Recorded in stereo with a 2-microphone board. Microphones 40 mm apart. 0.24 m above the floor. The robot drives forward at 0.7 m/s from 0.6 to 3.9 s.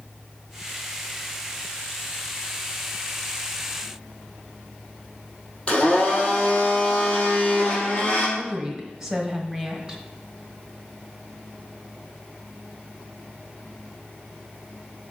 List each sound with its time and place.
5.7 s a blender: 30° left (ahead or behind), 3 m
8.4 s a woman speaking: 10° right (ahead or behind), 1.1 m